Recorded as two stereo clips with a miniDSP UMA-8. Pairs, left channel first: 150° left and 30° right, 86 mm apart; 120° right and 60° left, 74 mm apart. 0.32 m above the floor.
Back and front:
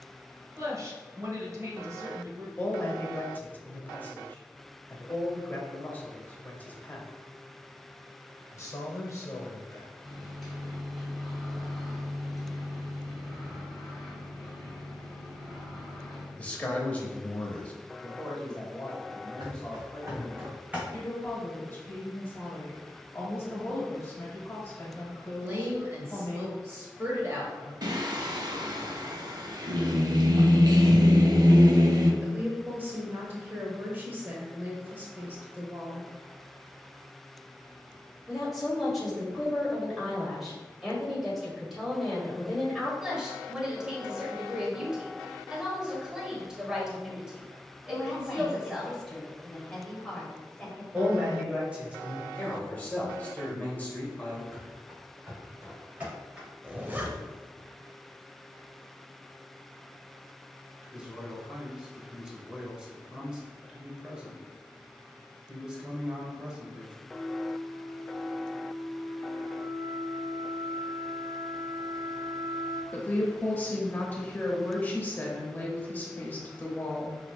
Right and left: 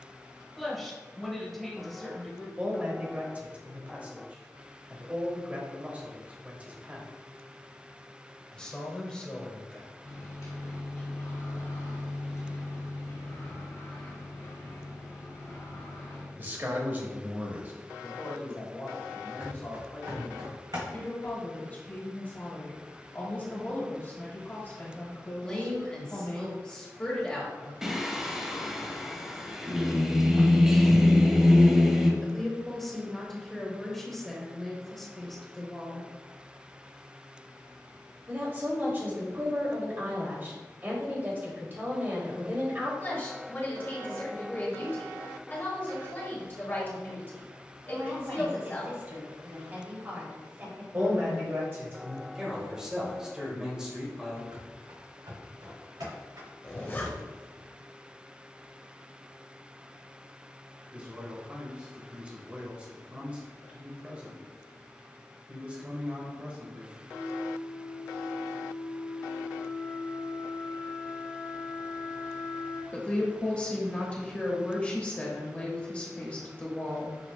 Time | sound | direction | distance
0.6 | a woman speaking | 35° right | 1.1 m
2.6 | a man speaking | 110° left | 1.0 m
8.5 | a man speaking | 170° left | 1.1 m
10.0 | a microwave | 120° right | 1.8 m
16.4 | a man speaking | 95° left | 1.0 m
18.0 | a man speaking | 140° right | 1.4 m
19.4 | running footsteps | straight ahead | 1.6 m
20.9 | a woman speaking | 165° right | 1.4 m
25.4 | a woman speaking | 50° right | 1.7 m
27.8 | singing | 20° right | 0.6 m
32.2 | a woman speaking | 40° right | 0.9 m
38.3 | a woman speaking | 60° left | 1.6 m
43.0 | a woman speaking | 100° right | 1.2 m
47.9 | a woman speaking | 75° left | 1.5 m
50.9 | a man speaking | 40° left | 1.1 m
52.4 | a man speaking | 125° left | 1.4 m
54.5 | running footsteps | 55° left | 1.3 m
56.6 | a zipper | 80° right | 0.7 m
60.9 | a man speaking | 35° left | 0.9 m
67.1 | a flute | 65° right | 1.0 m
72.9 | a woman speaking | 170° right | 1.0 m